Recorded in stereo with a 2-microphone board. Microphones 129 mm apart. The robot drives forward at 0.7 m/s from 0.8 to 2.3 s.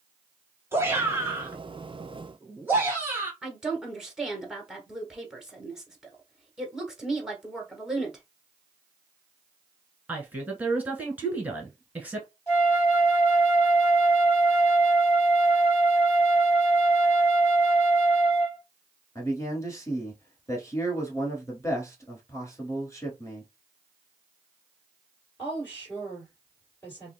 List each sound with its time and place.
0.7 s a shout: 20° right (ahead or behind), 1.3 m; by 3.3 s 15° right (ahead or behind), 1.5 m
3.4 s a woman speaking: 5° right (ahead or behind), 1.2 m
10.1 s a woman speaking: 10° right (ahead or behind), 1.1 m
12.5 s a flute: 15° left (ahead or behind), 2.5 m
19.1 s a man speaking: 25° left (ahead or behind), 1.2 m
25.4 s a woman speaking: 15° left (ahead or behind), 2 m